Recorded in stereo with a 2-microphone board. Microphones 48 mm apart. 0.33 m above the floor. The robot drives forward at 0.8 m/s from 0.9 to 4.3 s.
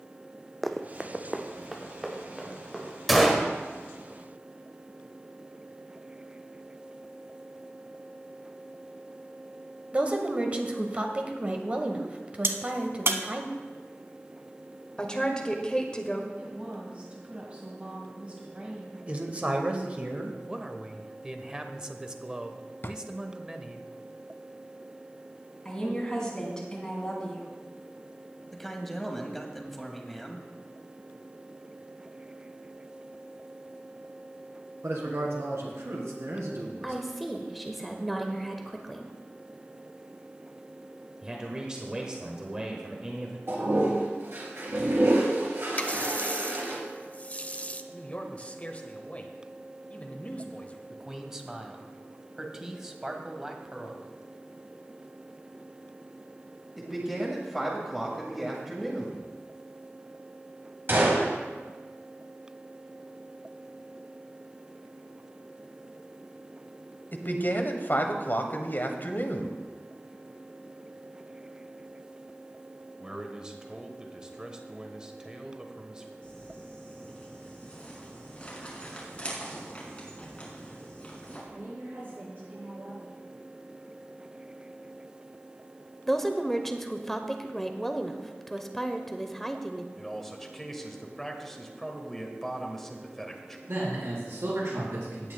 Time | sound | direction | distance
0.6 | running footsteps | centre (ahead or behind) | 0.9 m
3.1 | a gunshot | centre (ahead or behind) | 1.3 m
9.9 | a woman speaking | 30° right (ahead or behind) | 1.4 m
12.4 | a crack | 60° right (ahead or behind) | 1.0 m
15.0 | a woman speaking | 20° left (ahead or behind) | 1.5 m
16.4 | a woman speaking | 30° right (ahead or behind) | 1.9 m
19.1 | a man speaking | 30° right (ahead or behind) | 1.3 m
20.5 | a man speaking | 15° right (ahead or behind) | 0.9 m
22.8 | a drawer | 50° left (ahead or behind) | 0.5 m
25.6 | a woman speaking | 15° left (ahead or behind) | 3.5 m
28.5 | a man speaking | 5° left (ahead or behind) | 1.4 m
34.8 | a man speaking | 70° right (ahead or behind) | 3.5 m
36.8 | a woman speaking | centre (ahead or behind) | 1.0 m
41.2 | a man speaking | 20° right (ahead or behind) | 1.4 m
43.5 | a toilet flushing | 60° right (ahead or behind) | 4.5 m
45.8 | a running tap | 35° left (ahead or behind) | 0.6 m
47.9 | a man speaking | 30° left (ahead or behind) | 1.2 m
50.9 | a man speaking | 10° right (ahead or behind) | 1.4 m
56.8 | a man speaking | 5° right (ahead or behind) | 1.7 m
60.9 | a gunshot | 50° right (ahead or behind) | 2.0 m
67.1 | a man speaking | 45° left (ahead or behind) | 1.2 m
73.0 | a man speaking | 15° right (ahead or behind) | 1.3 m
76.2 | crumpling | 25° left (ahead or behind) | 3.5 m
81.5 | a woman speaking | 60° right (ahead or behind) | 6 m
86.1 | a woman speaking | 10° left (ahead or behind) | 0.8 m
90.0 | a man speaking | 5° left (ahead or behind) | 1.5 m
93.7 | a man speaking | 75° right (ahead or behind) | 6 m